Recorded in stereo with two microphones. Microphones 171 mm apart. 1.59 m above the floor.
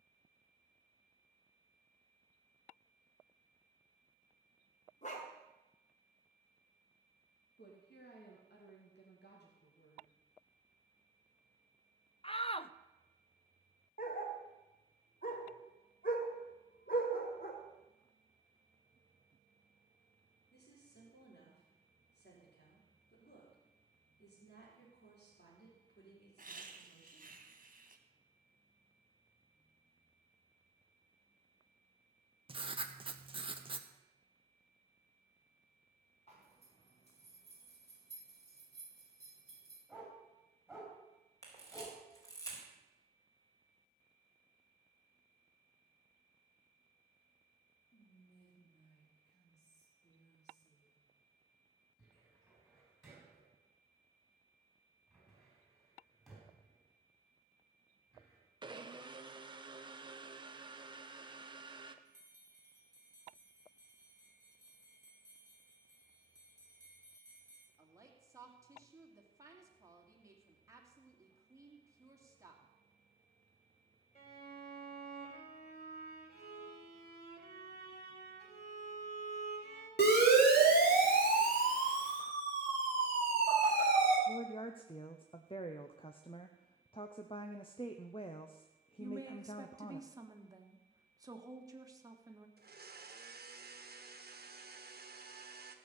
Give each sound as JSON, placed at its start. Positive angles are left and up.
{"t": 5.0, "sound": "a dog barking", "side_deg": 45, "distance_m": 2.5}
{"t": 7.6, "sound": "a woman speaking", "side_deg": 80, "distance_m": 2.5}
{"t": 12.2, "sound": "a shout", "side_deg": 35, "distance_m": 0.6}
{"t": 14.0, "sound": "a dog barking", "side_deg": 55, "distance_m": 1.9}
{"t": 20.5, "sound": "a woman speaking", "side_deg": 70, "distance_m": 4.0}
{"t": 26.4, "sound": "laughter", "side_deg": -50, "distance_m": 1.6}
{"t": 32.5, "sound": "writing", "side_deg": -30, "distance_m": 1.0}
{"t": 36.3, "sound": "a zipper", "side_deg": 40, "distance_m": 5.5}
{"t": 39.9, "sound": "a dog barking", "side_deg": 0, "distance_m": 5.0}
{"t": 41.4, "sound": "a camera shutter", "side_deg": 20, "distance_m": 4.0}
{"t": 47.9, "sound": "whispering", "side_deg": 45, "distance_m": 3.5}
{"t": 52.0, "sound": "a cupboard door", "side_deg": 0, "distance_m": 5.0}
{"t": 58.6, "sound": "a blender", "side_deg": -25, "distance_m": 0.9}
{"t": 62.0, "sound": "a bell", "side_deg": 20, "distance_m": 2.5}
{"t": 67.8, "sound": "a woman speaking", "side_deg": -20, "distance_m": 2.5}
{"t": 74.2, "sound": "a violin", "side_deg": 35, "distance_m": 3.5}
{"t": 80.0, "sound": "a siren", "side_deg": 75, "distance_m": 3.0}
{"t": 84.3, "sound": "a woman speaking", "side_deg": 30, "distance_m": 0.7}
{"t": 89.0, "sound": "a woman speaking", "side_deg": -20, "distance_m": 1.6}
{"t": 92.6, "sound": "a blender", "side_deg": -65, "distance_m": 1.3}